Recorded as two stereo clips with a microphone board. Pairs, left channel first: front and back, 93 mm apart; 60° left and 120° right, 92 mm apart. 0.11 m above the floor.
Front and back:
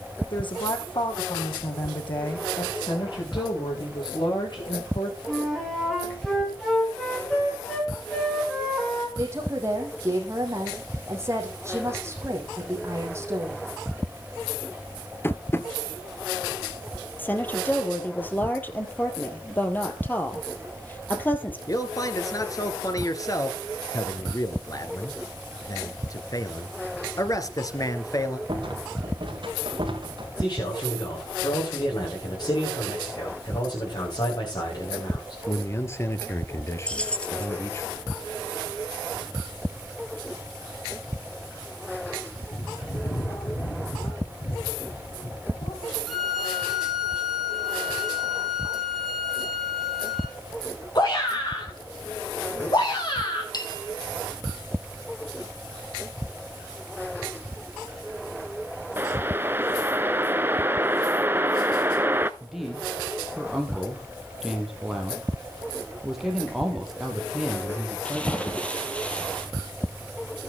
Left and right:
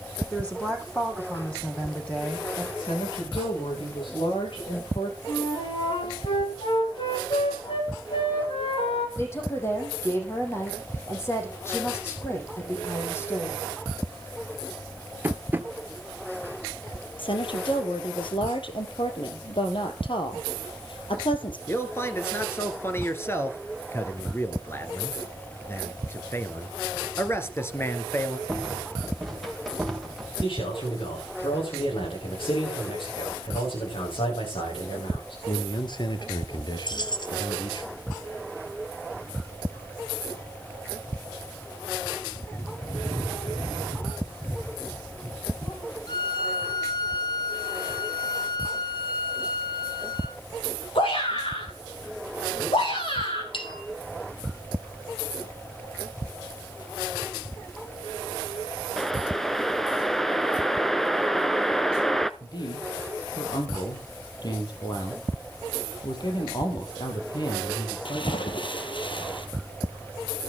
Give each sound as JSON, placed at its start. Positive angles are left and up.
{"t": 0.3, "sound": "a woman speaking", "azimuth_deg": -15, "distance_m": 5.0}
{"t": 2.8, "sound": "a woman speaking", "azimuth_deg": 35, "distance_m": 9.0}
{"t": 5.3, "sound": "a flute", "azimuth_deg": 90, "distance_m": 8.5}
{"t": 9.2, "sound": "a woman speaking", "azimuth_deg": 120, "distance_m": 5.5}
{"t": 15.2, "sound": "tapping", "azimuth_deg": -55, "distance_m": 1.2}
{"t": 17.2, "sound": "a woman speaking", "azimuth_deg": 70, "distance_m": 2.5}
{"t": 21.7, "sound": "a man speaking", "azimuth_deg": 10, "distance_m": 2.0}
{"t": 28.5, "sound": "a rattle", "azimuth_deg": 150, "distance_m": 5.0}
{"t": 30.4, "sound": "a man speaking", "azimuth_deg": 45, "distance_m": 10.0}
{"t": 35.5, "sound": "a man speaking", "azimuth_deg": 55, "distance_m": 1.8}
{"t": 36.9, "sound": "keys jangling", "azimuth_deg": 75, "distance_m": 1.4}
{"t": 42.5, "sound": "a bird", "azimuth_deg": 5, "distance_m": 6.5}
{"t": 46.1, "sound": "a violin", "azimuth_deg": 90, "distance_m": 2.0}
{"t": 51.0, "sound": "a shout", "azimuth_deg": 45, "distance_m": 9.5}
{"t": 53.5, "sound": "a bell", "azimuth_deg": 40, "distance_m": 4.5}
{"t": 59.0, "sound": "a whoosh", "azimuth_deg": 145, "distance_m": 0.8}
{"t": 62.4, "sound": "a man speaking", "azimuth_deg": 95, "distance_m": 4.0}
{"t": 68.0, "sound": "a splash", "azimuth_deg": 75, "distance_m": 2.0}